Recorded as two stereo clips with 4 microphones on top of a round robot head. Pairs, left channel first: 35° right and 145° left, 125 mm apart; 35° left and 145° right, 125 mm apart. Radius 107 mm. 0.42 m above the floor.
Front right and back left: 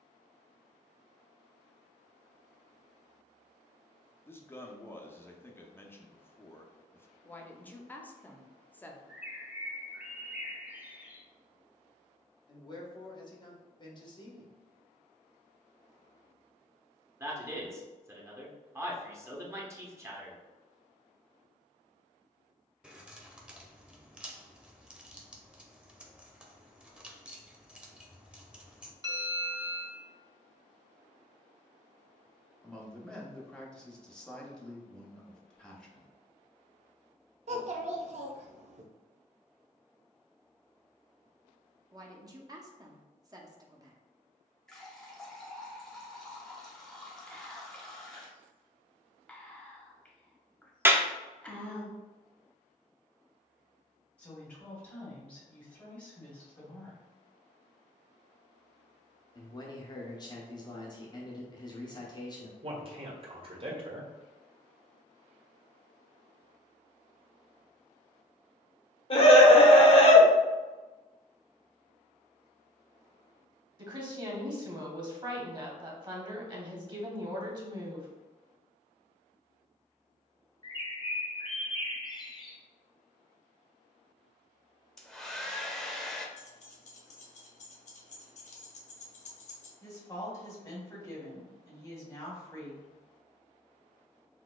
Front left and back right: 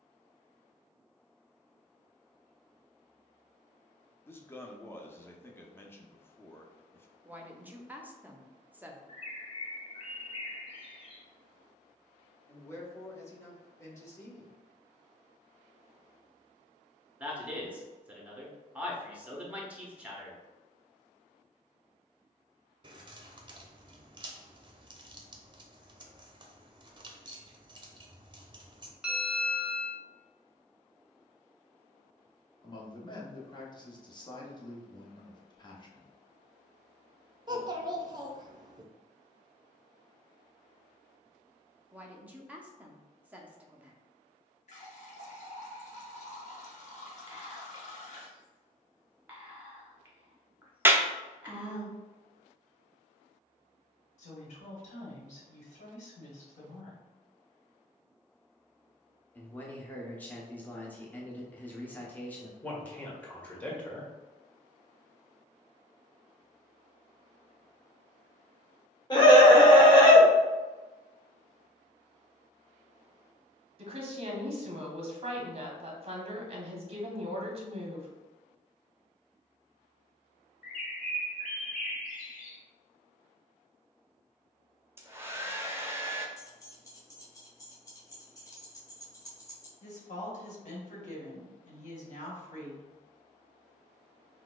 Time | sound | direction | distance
4.3 | a man speaking | straight ahead | 0.8 m
7.2 | a woman speaking | 90° right | 0.8 m
9.1 | a bird | 65° left | 1.2 m
12.5 | a man speaking | 20° right | 1.5 m
17.2 | a man speaking | 155° left | 1.2 m
22.8 | keys jangling | 140° right | 0.8 m
29.0 | a bell | 140° left | 1.2 m
32.6 | a man speaking | 45° left | 1.2 m
37.5 | a child speaking | 160° left | 0.9 m
41.9 | a woman speaking | 150° left | 0.8 m
44.7 | a running tap | 50° left | 1.4 m
47.3 | whispering | 105° right | 1.2 m
50.9 | a clap | straight behind | 0.7 m
54.2 | a woman speaking | 35° left | 1.7 m
59.4 | a man speaking | 30° right | 0.9 m
62.6 | a man speaking | 110° left | 1.6 m
69.1 | a scream | 10° right | 1.8 m
73.8 | a woman speaking | 175° right | 1.2 m
80.6 | a bird | 20° left | 0.9 m
85.0 | a hair dryer | 120° right | 0.9 m
86.4 | keys jangling | 25° right | 1.4 m
89.8 | a woman speaking | 25° left | 1.8 m